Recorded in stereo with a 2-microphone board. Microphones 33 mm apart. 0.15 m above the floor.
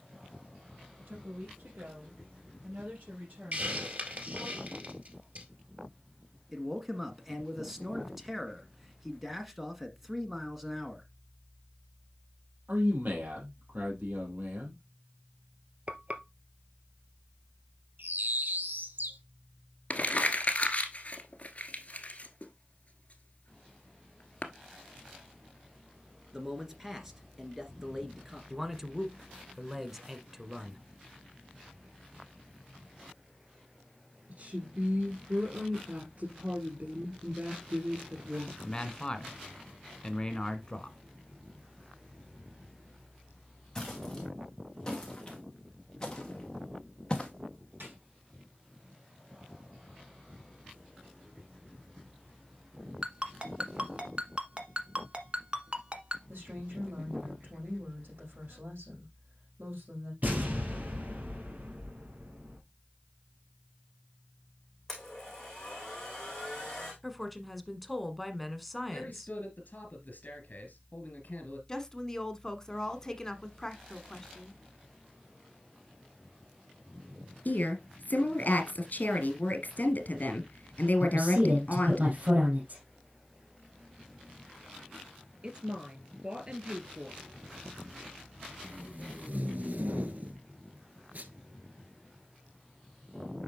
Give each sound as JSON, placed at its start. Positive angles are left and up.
{"t": 1.0, "sound": "a woman speaking", "side_deg": -70, "distance_m": 5.0}
{"t": 3.5, "sound": "a hiss", "side_deg": -50, "distance_m": 1.6}
{"t": 6.5, "sound": "a man speaking", "side_deg": -5, "distance_m": 1.4}
{"t": 12.7, "sound": "a man speaking", "side_deg": -75, "distance_m": 4.0}
{"t": 15.9, "sound": "frying", "side_deg": -45, "distance_m": 1.1}
{"t": 18.0, "sound": "a bird", "side_deg": -65, "distance_m": 1.1}
{"t": 19.9, "sound": "crumpling", "side_deg": 45, "distance_m": 1.2}
{"t": 26.3, "sound": "a man speaking", "side_deg": -10, "distance_m": 2.0}
{"t": 28.5, "sound": "a man speaking", "side_deg": -10, "distance_m": 1.2}
{"t": 34.3, "sound": "a woman speaking", "side_deg": -50, "distance_m": 2.5}
{"t": 38.6, "sound": "a man speaking", "side_deg": 25, "distance_m": 1.2}
{"t": 43.8, "sound": "footsteps", "side_deg": 15, "distance_m": 4.5}
{"t": 47.8, "sound": "a snare drum", "side_deg": -70, "distance_m": 5.5}
{"t": 53.0, "sound": "a ringtone", "side_deg": -30, "distance_m": 1.2}
{"t": 56.3, "sound": "a woman speaking", "side_deg": -75, "distance_m": 6.0}
{"t": 60.2, "sound": "an explosion", "side_deg": -55, "distance_m": 3.5}
{"t": 64.9, "sound": "a blender", "side_deg": 15, "distance_m": 4.0}
{"t": 67.0, "sound": "a woman speaking", "side_deg": 5, "distance_m": 1.2}
{"t": 68.9, "sound": "a man speaking", "side_deg": 50, "distance_m": 2.0}
{"t": 71.7, "sound": "a woman speaking", "side_deg": 20, "distance_m": 1.0}
{"t": 77.5, "sound": "a woman speaking", "side_deg": 55, "distance_m": 2.0}
{"t": 81.0, "sound": "a woman speaking", "side_deg": -50, "distance_m": 3.5}
{"t": 85.4, "sound": "a woman speaking", "side_deg": -30, "distance_m": 2.5}
{"t": 88.6, "sound": "tape being pulled", "side_deg": -50, "distance_m": 0.8}